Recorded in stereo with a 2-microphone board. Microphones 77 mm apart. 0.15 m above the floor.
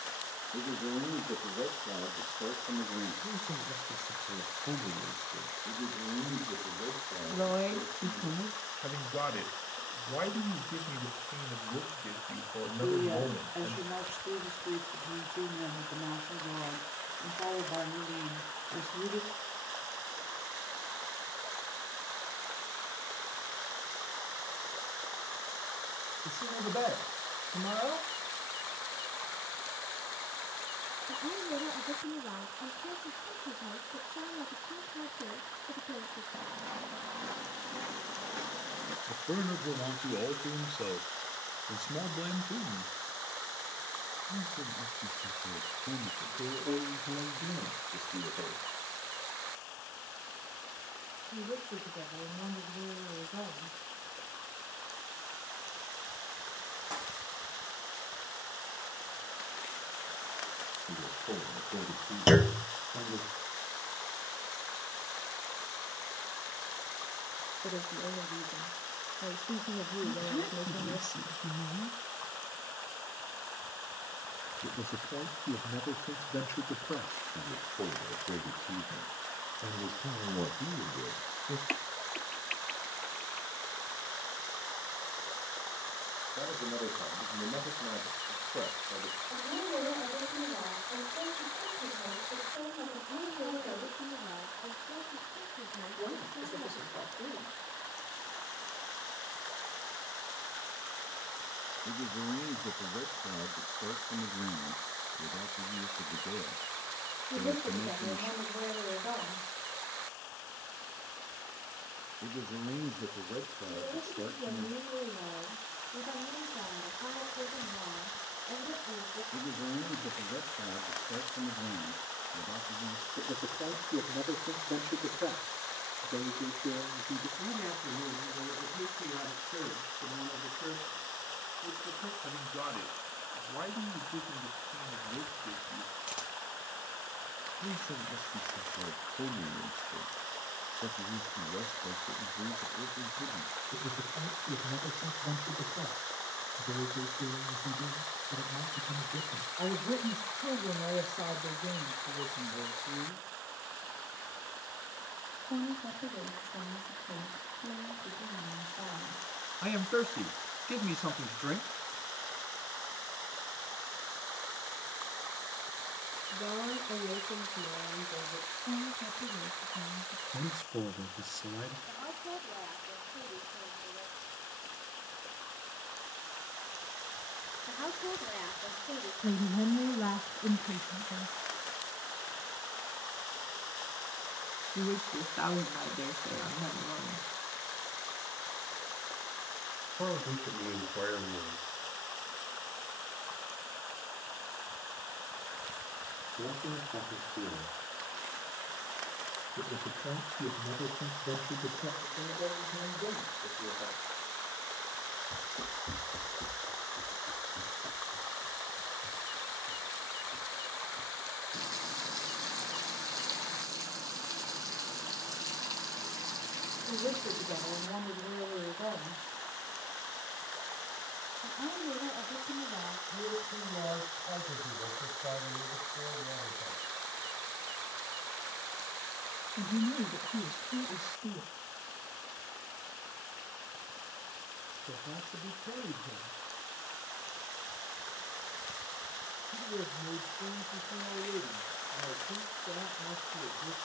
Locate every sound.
0.5 s a man speaking: 55° right (ahead or behind), 5 m
3.2 s a man speaking: 35° right (ahead or behind), 3 m
5.7 s a man speaking: 60° right (ahead or behind), 5 m
7.3 s a woman speaking: 20° right (ahead or behind), 1.2 m
8.8 s a man speaking: 20° left (ahead or behind), 2.5 m
12.8 s a woman speaking: 30° right (ahead or behind), 3 m
26.2 s a woman speaking: 40° right (ahead or behind), 3.5 m
31.1 s a woman speaking: 30° right (ahead or behind), 1.6 m
36.3 s footsteps: 35° right (ahead or behind), 3.5 m; by 39.0 s 45° right (ahead or behind), 5 m
39.1 s a man speaking: 5° right (ahead or behind), 2.5 m
44.3 s a man speaking: 20° left (ahead or behind), 1.4 m
46.2 s a man speaking: 75° right (ahead or behind), 4.5 m
51.3 s a woman speaking: 70° right (ahead or behind), 5.5 m
56.9 s a pop: 60° right (ahead or behind), 4.5 m
60.9 s a man speaking: 70° right (ahead or behind), 4 m
62.3 s a clunk: 10° right (ahead or behind), 1.0 m
67.6 s a woman speaking: 35° left (ahead or behind), 1.9 m
70.0 s a woman speaking: 55° left (ahead or behind), 1.8 m
74.6 s a man speaking: 35° left (ahead or behind), 1.2 m
77.3 s a man speaking: 65° right (ahead or behind), 2.5 m
81.7 s a crack: 5° left (ahead or behind), 1.3 m
86.4 s a man speaking: 50° right (ahead or behind), 4.5 m
89.3 s a woman speaking: 35° right (ahead or behind), 9 m
92.9 s a woman speaking: 55° right (ahead or behind), 6 m
96.0 s a woman speaking: 40° right (ahead or behind), 5.5 m
101.8 s a man speaking: 25° left (ahead or behind), 1.2 m
107.3 s a woman speaking: 50° right (ahead or behind), 8.5 m
112.2 s a man speaking: 45° right (ahead or behind), 1.9 m
113.7 s a woman speaking: 75° right (ahead or behind), 7 m
119.3 s a man speaking: 15° left (ahead or behind), 1.7 m
123.2 s a man speaking: 65° right (ahead or behind), 8 m
127.4 s a man speaking: 30° right (ahead or behind), 7 m
132.2 s a man speaking: 20° right (ahead or behind), 1.9 m
136.1 s a camera shutter: 15° right (ahead or behind), 2.5 m
137.6 s a man speaking: 20° right (ahead or behind), 1.4 m
143.7 s a man speaking: 40° right (ahead or behind), 7 m
149.6 s a woman speaking: 55° right (ahead or behind), 3.5 m
155.5 s a woman speaking: 40° right (ahead or behind), 7 m
159.6 s a man speaking: 10° right (ahead or behind), 1.2 m
166.3 s a woman speaking: 40° right (ahead or behind), 4 m
168.6 s a woman speaking: 20° left (ahead or behind), 1.6 m
170.3 s a man speaking: centre (ahead or behind), 1.8 m
171.9 s a woman speaking: 40° right (ahead or behind), 4 m
177.7 s a woman speaking: 10° right (ahead or behind), 3 m
179.2 s a woman speaking: 20° left (ahead or behind), 1.7 m
184.8 s a woman speaking: 30° left (ahead or behind), 1.2 m
190.0 s a man speaking: 15° right (ahead or behind), 3 m
196.3 s a man speaking: 45° right (ahead or behind), 7 m
199.6 s a man speaking: 25° right (ahead or behind), 3 m
202.0 s a man speaking: 70° right (ahead or behind), 9.5 m
205.3 s running footsteps: 80° right, 1.7 m; by 211.2 s 75° right (ahead or behind), 5.5 m
211.5 s a running tap: 50° right (ahead or behind), 3.5 m
216.9 s a woman speaking: 75° right (ahead or behind), 7 m
221.4 s a woman speaking: 35° right (ahead or behind), 6 m
223.1 s a man speaking: 80° right, 9 m
229.6 s a woman speaking: 45° left (ahead or behind), 1.6 m
234.9 s a man speaking: 50° right (ahead or behind), 2.5 m
239.5 s a man speaking: 45° right (ahead or behind), 4 m